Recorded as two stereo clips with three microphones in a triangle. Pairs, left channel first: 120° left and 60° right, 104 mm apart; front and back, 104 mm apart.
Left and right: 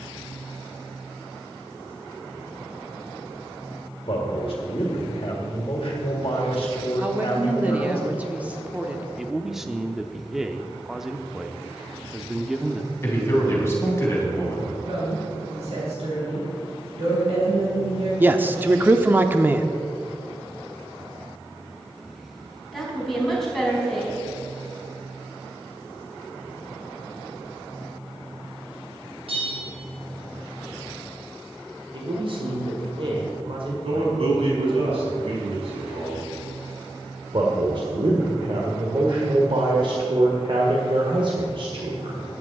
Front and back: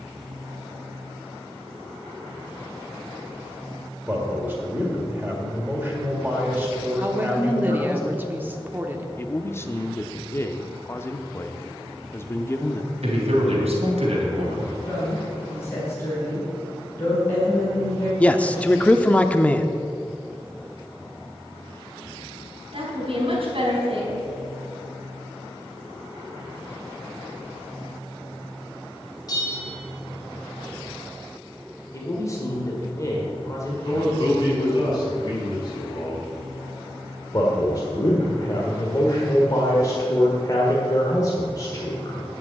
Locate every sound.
4.1 s a man speaking: 110° left, 2 m
7.0 s a woman speaking: 125° right, 1.1 m
9.2 s a man speaking: 20° left, 0.7 m
13.0 s a man speaking: 175° right, 3.5 m
14.9 s a woman speaking: 65° right, 4 m
18.2 s a man speaking: 45° right, 0.6 m
22.7 s a woman speaking: 155° right, 4 m
29.3 s a bell: 45° right, 2.5 m
31.9 s a man speaking: 50° right, 2.0 m
33.8 s a man speaking: 45° right, 5 m
37.3 s a man speaking: 45° right, 1.6 m